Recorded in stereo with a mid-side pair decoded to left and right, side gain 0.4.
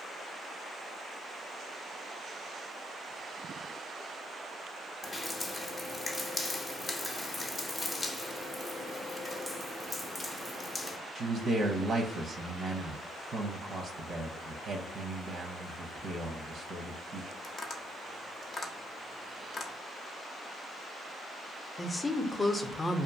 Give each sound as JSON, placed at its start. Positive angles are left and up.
{"t": 5.0, "sound": "dripping", "azimuth_deg": 30, "distance_m": 0.6}
{"t": 11.2, "sound": "a man speaking", "azimuth_deg": -65, "distance_m": 0.6}
{"t": 17.4, "sound": "tapping", "azimuth_deg": 55, "distance_m": 0.6}
{"t": 21.8, "sound": "a woman speaking", "azimuth_deg": 25, "distance_m": 0.6}